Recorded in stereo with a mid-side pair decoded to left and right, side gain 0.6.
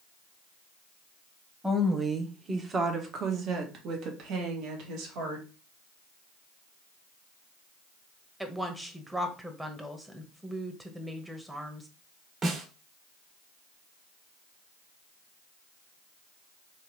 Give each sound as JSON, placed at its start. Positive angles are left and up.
{"t": 1.6, "sound": "a woman speaking", "azimuth_deg": -10, "distance_m": 1.4}
{"t": 8.4, "sound": "a woman speaking", "azimuth_deg": -10, "distance_m": 1.2}
{"t": 12.4, "sound": "a snare drum", "azimuth_deg": -35, "distance_m": 2.0}